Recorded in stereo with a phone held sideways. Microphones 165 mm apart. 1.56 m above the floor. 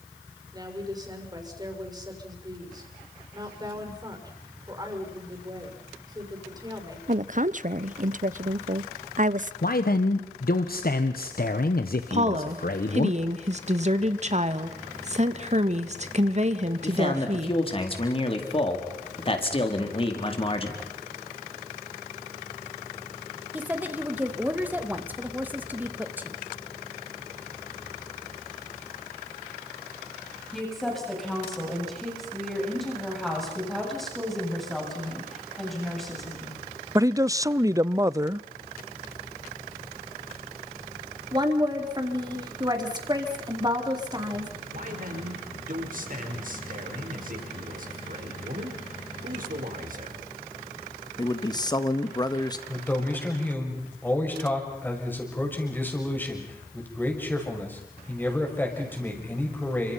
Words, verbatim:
Now we descend by stairways such as these. Mount thou in front, for I will be midway, so that the tail may... On the contrary, interrupted Wingfold, I was... Why then, don't stand staring as if he was afraid. Pitying his deserted child, sent Hermes to convey him to Delphi. He found that the fuel tanks were nearly full, but that still didn't leave much margin. He said that he would give orders at once for the horses to be put to. He accepts the counsel and takes Lear into her house without disclosing herself to him, and nurses him. But he does so need a mother. One word from me, you are disgraced in Baldo's styles. Why then, don't stand staring as if you was afraid, woman? Who's the wiser? They would be sullen brothers. But though Mister Hume always talked of his approaching dissolution with great cheerfulness, he never affected to make any parade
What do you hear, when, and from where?
0.5 s a woman speaking: 25° right (ahead or behind), 6 m
7.1 s a woman speaking: 50° right (ahead or behind), 0.8 m
9.6 s a man speaking: 65° left (ahead or behind), 1.2 m
12.1 s a woman speaking: 45° right (ahead or behind), 1.8 m
16.8 s a man speaking: 35° left (ahead or behind), 3.5 m
23.5 s a woman speaking: 10° right (ahead or behind), 2 m
30.5 s a woman speaking: centre (ahead or behind), 8 m
37.0 s a man speaking: 20° right (ahead or behind), 0.5 m
41.3 s a woman speaking: 25° right (ahead or behind), 4 m
44.7 s a man speaking: 55° right (ahead or behind), 5 m
51.2 s a man speaking: 25° left (ahead or behind), 1.7 m
52.7 s a man speaking: 10° left (ahead or behind), 6 m